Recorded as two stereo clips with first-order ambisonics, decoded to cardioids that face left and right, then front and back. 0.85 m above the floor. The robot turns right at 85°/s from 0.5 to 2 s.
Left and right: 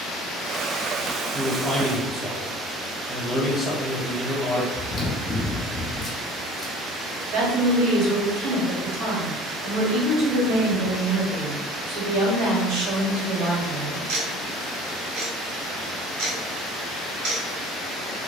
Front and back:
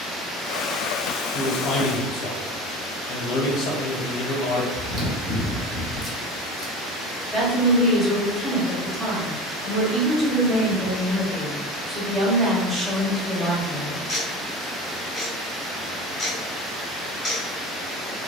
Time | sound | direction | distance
1.3 | a man speaking | 50° right | 0.7 m
4.8 | chewing | 105° left | 0.6 m
7.3 | a woman speaking | 100° right | 1.1 m
14.1 | ticking | 80° right | 0.9 m